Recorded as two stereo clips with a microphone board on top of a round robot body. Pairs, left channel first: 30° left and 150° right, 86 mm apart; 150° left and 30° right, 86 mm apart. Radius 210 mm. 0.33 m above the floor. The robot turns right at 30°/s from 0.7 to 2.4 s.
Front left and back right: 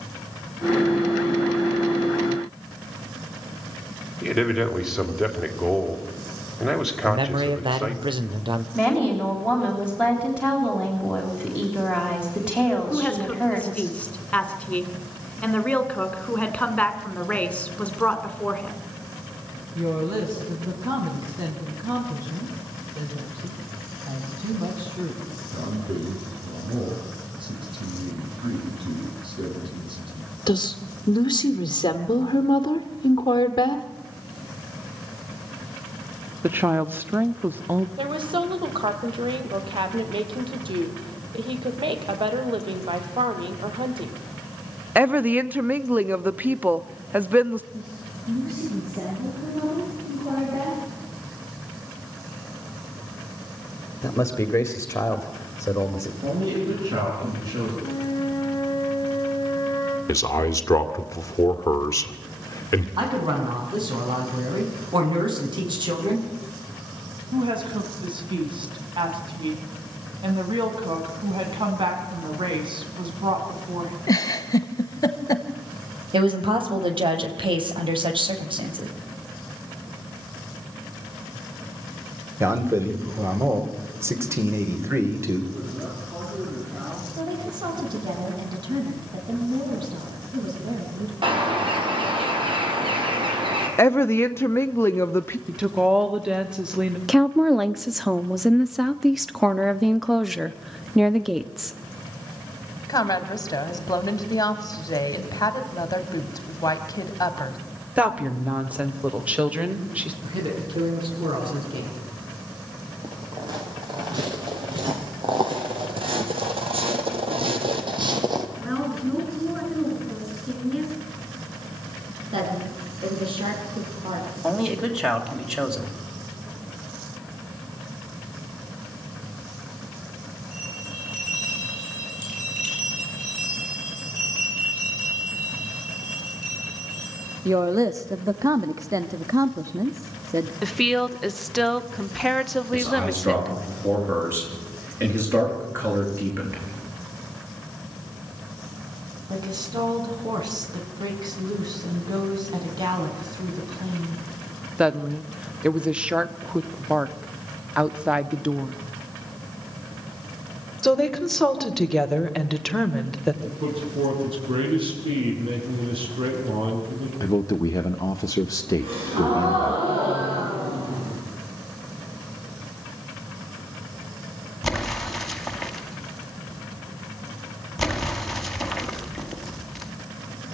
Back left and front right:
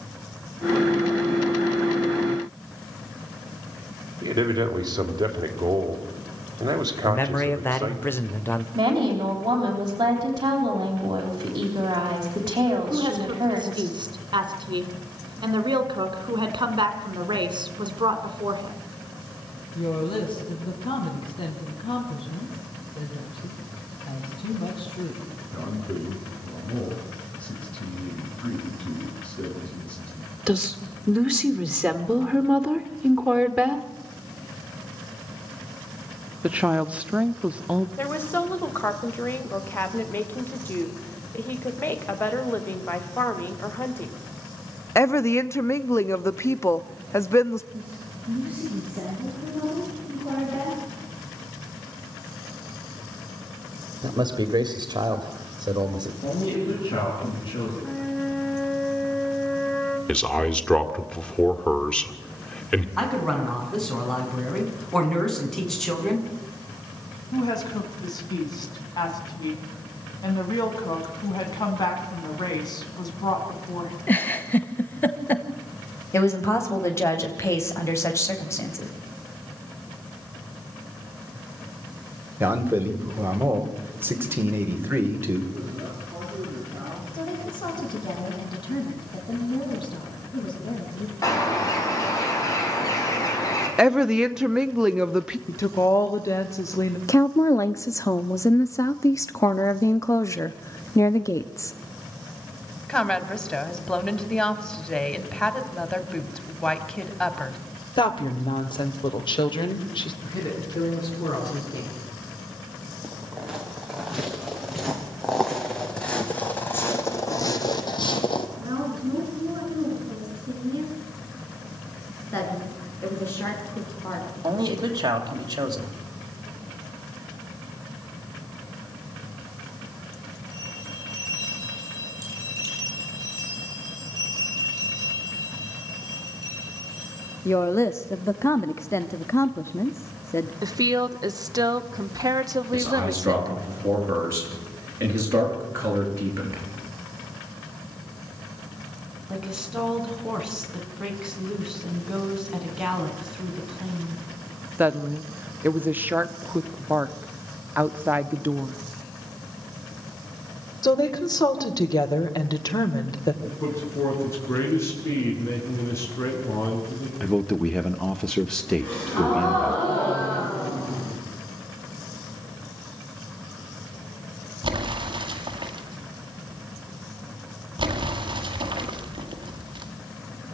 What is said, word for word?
He had evidently some definite goal, and I was conscious the memory of, of that imprisonment on Manny, an old woman, was led to tell the lame boy with the eager eyes the tales she had heard. Who has cooked this feast? Asked he, and the real cook, who had come back from the race, was brought before him. Your list of the common extent of accomplishment is empty, has too much truth. On page more, sixteen eighty-three to seventeen sixty. Does Lucy resemble her mother? Inquired Beth. The child's strength was all. There was so little carpentry or cabinet making to do that he could make a better living by farming or hunting. Ever the intermingling of the people has been the. Lucy resemble her mother? Inquired Beth. That must be Grace's child, said old Missy. Only a good child can be chosen. His eyes dropped before hers. And I could run an office or a library, or nurse and teach children. Who has cooked this feast? Asked he, and the real cook, who had come back from the race, was brought before him. It was impossible to judge of pace under such circumstances. Jan Philippe Rameau, sixteen eighty-three to. So they consulted together and determined that the miller's daughter, who was very beautiful. Ever the intermingling of the people took all the dances lean. Count Marlanx's home was in the southeast corner of the enclosure, near the gates. Comrade Bristow has blown into the office today in padded leather boots with white kid upper. Stop your nonsense, little children. She's prohibited killing the squirrels in the game. Seven. It was a sharp, quick part. Only a good child can be chosen. Your list of the common extent of accomplishments said the field is still comparatively his limited. His eyes dropped before hers, and his dark color deepened. Like a stalled horse that breaks loose and goes at a gallop through the plain. Suddenly, there was a sharp, quick bark outside the door. So they consulted together and determined that it puts forth its greatest speed, making in a straight line. I vote that we have an officer of state to go in.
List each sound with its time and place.
4.2 s a man speaking: 65° right, 2.5 m
7.0 s a man speaking: 150° right, 1.8 m
8.8 s a woman speaking: 70° right, 3.5 m
12.9 s a woman speaking: 45° right, 3 m
19.8 s a woman speaking: 165° left, 4 m
25.5 s a man speaking: 135° right, 7 m
30.5 s a woman speaking: 55° left, 1.6 m
36.4 s a woman speaking: 95° right, 1.0 m
38.0 s a woman speaking: 145° right, 2 m
45.0 s a woman speaking: 160° left, 1.0 m
47.7 s a woman speaking: 100° right, 8 m
54.0 s a man speaking: 25° right, 1.9 m
56.2 s a man speaking: straight behind, 8 m
57.8 s a flute: 70° left, 2 m
60.1 s a man speaking: 75° left, 2 m
63.0 s a man speaking: 125° right, 5.5 m
67.3 s a woman speaking: 170° right, 4.5 m
74.1 s a giggle: 80° left, 0.9 m
76.1 s a woman speaking: 155° right, 3.5 m
82.4 s a man speaking: 90° right, 3 m
85.5 s a man speaking: 85° right, 9.5 m
87.1 s a woman speaking: 175° left, 6.5 m
91.2 s a bird: 160° right, 5 m
93.8 s a woman speaking: 40° left, 1.0 m
95.5 s a woman speaking: 135° left, 1.4 m
97.1 s a woman speaking: 125° left, 1.0 m
102.9 s a woman speaking: 75° left, 2.5 m
108.0 s a woman speaking: 135° left, 2 m
110.2 s a man speaking: 170° right, 8 m
113.0 s footsteps: 110° right, 5 m; by 118.5 s 165° left, 1.7 m
118.6 s a woman speaking: 70° right, 8 m
122.3 s a woman speaking: 145° right, 6.5 m
124.4 s a man speaking: 65° right, 2.5 m
130.5 s a bell: 75° right, 8.5 m
137.4 s a woman speaking: 170° right, 1.1 m
140.6 s a woman speaking: 60° right, 1.2 m
142.7 s a man speaking: 90° right, 7 m
149.3 s a woman speaking: 110° right, 5 m
154.8 s a woman speaking: 80° right, 1.3 m
160.8 s a woman speaking: 115° left, 2.5 m
163.4 s a man speaking: 150° right, 6.5 m
167.2 s a man speaking: 70° left, 1.2 m
168.8 s a gasp: 140° right, 8 m
174.6 s an explosion: 55° right, 1.9 m